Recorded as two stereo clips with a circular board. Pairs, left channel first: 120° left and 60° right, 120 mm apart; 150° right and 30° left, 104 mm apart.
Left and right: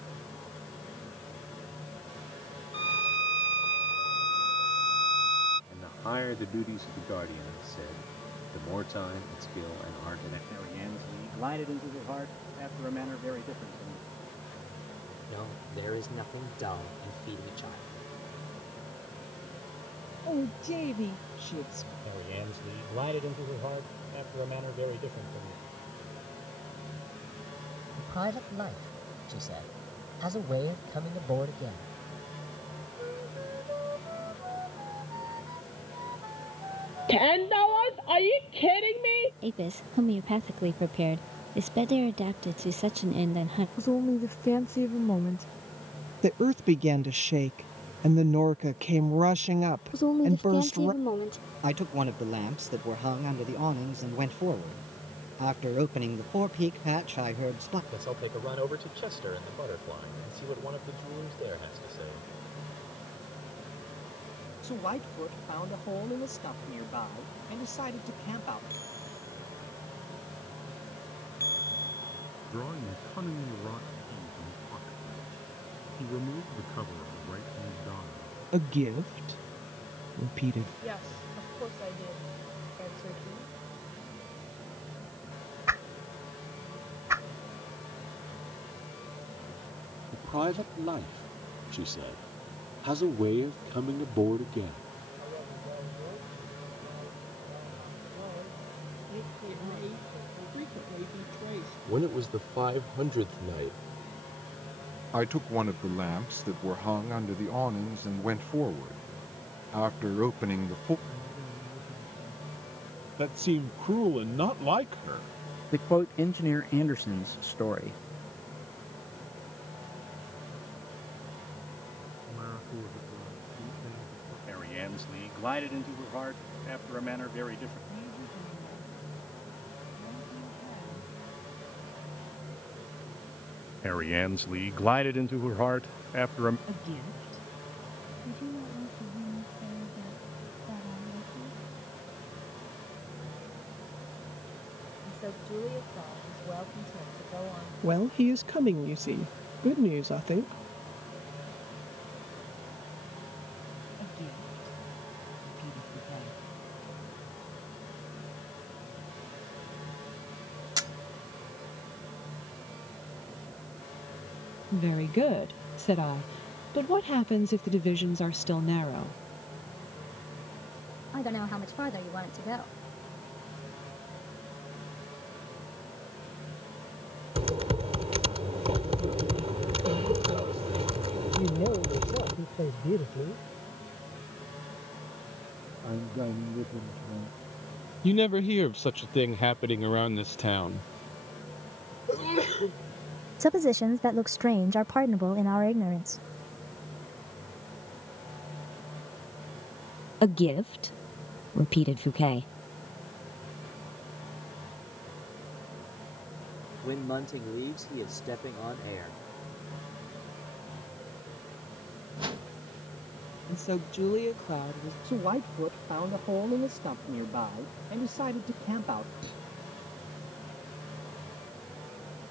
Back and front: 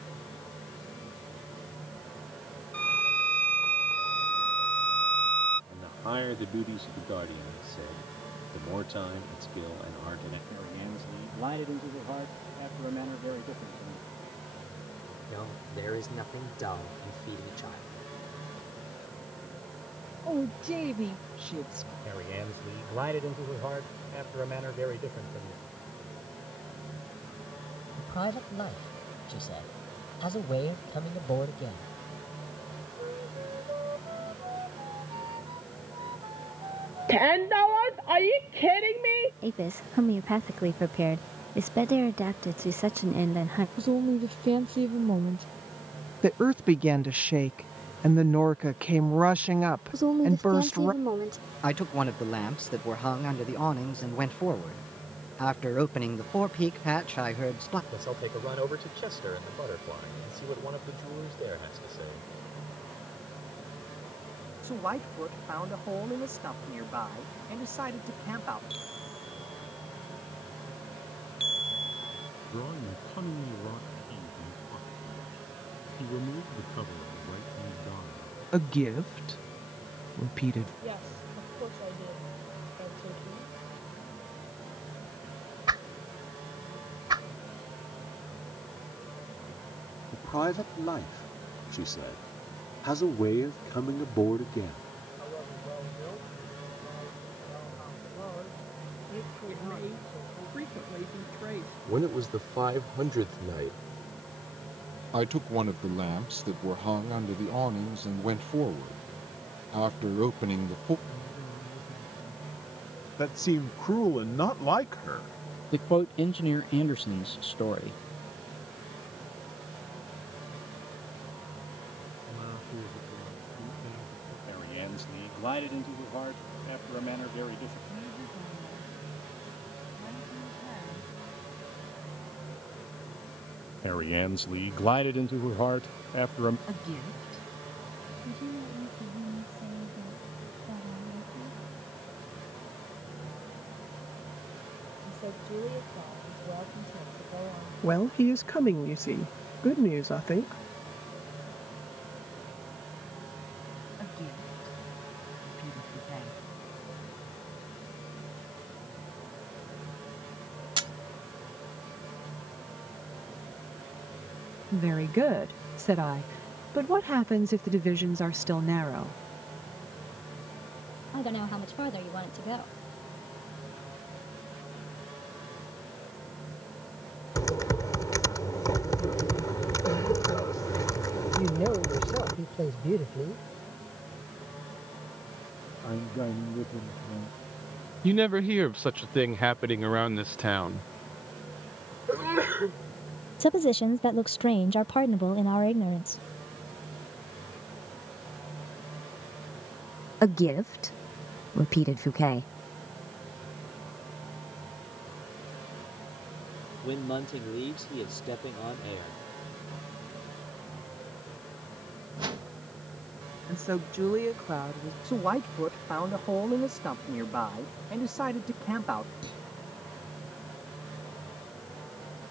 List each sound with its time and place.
2.7 s a violin: 140° left
5.7 s a man speaking: 60° left
10.5 s a man speaking: 10° left
15.3 s a man speaking: 165° left
20.2 s a woman speaking: 110° left
22.1 s a man speaking: 35° right
28.0 s a man speaking: 115° right
33.0 s a flute: 5° right
37.1 s a shout: 90° left
39.4 s a woman speaking: 35° right
43.8 s a woman speaking: 50° left
46.2 s a woman speaking: 45° right
49.9 s a woman speaking: 80° left
51.6 s a man speaking: 70° right
57.9 s a man speaking: 15° right
64.6 s a man speaking: 95° left
68.7 s a chime: 175° right
72.5 s a man speaking: 170° right
78.5 s a woman speaking: 70° right
80.8 s a woman speaking: 35° left
85.7 s a whoosh: straight ahead
90.1 s a man speaking: 100° right
95.2 s a man speaking: 70° right
99.5 s a woman speaking: 40° right
101.9 s a man speaking: 20° right
105.1 s a man speaking: 10° left
111.1 s a man speaking: 150° right
113.2 s a man speaking: 95° right
115.7 s a man speaking: 175° right
122.3 s a man speaking: 5° left
124.5 s a man speaking: 160° right
127.9 s a woman speaking: 120° left
133.8 s a man speaking: 165° right
136.7 s a woman speaking: 50° right
138.2 s a woman speaking: 15° left
145.1 s a woman speaking: 35° left
147.8 s a woman speaking: 85° right
154.0 s a woman speaking: 130° left
160.8 s a camera shutter: 5° right
164.7 s a woman speaking: 95° left
171.1 s a woman speaking: straight behind
177.3 s typing on a keyboard: 95° right
181.4 s a man speaking: 120° left
185.8 s a man speaking: 100° right
188.0 s a man speaking: 105° left
192.1 s a sneeze: 100° left
193.4 s a woman speaking: 125° right
200.2 s a woman speaking: 150° left
206.8 s a man speaking: straight behind
212.2 s a whoosh: 15° right
213.5 s a woman speaking: 95° left
215.0 s a man speaking: 55° right
219.2 s a clunk: 10° right